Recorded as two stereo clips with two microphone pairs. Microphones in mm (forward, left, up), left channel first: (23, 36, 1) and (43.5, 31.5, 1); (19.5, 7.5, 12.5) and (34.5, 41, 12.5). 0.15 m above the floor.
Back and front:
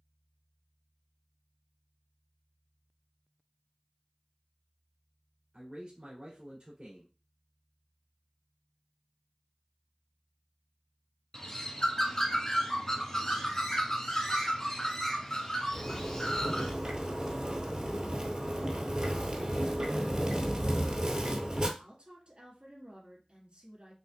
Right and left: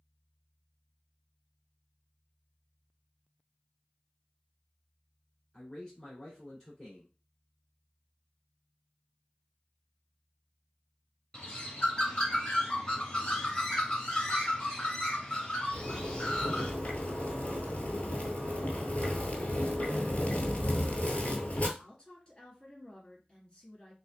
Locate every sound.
5.5 s a man speaking: 35° right, 2.5 m
11.3 s a bird: 160° right, 1.6 m
15.7 s a zipper: 65° right, 1.3 m
21.8 s a woman speaking: 50° right, 3 m